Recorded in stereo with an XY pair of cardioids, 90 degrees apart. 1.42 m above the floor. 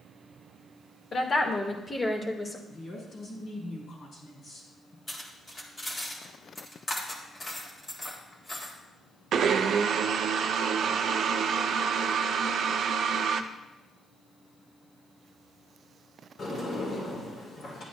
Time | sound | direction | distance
1.1 | a woman speaking | 50° left | 1.6 m
2.7 | a woman speaking | 65° left | 4.5 m
5.1 | cutlery clinking | 35° left | 1.8 m
9.3 | a blender | 70° right | 0.6 m
16.4 | a sliding door | 65° left | 4 m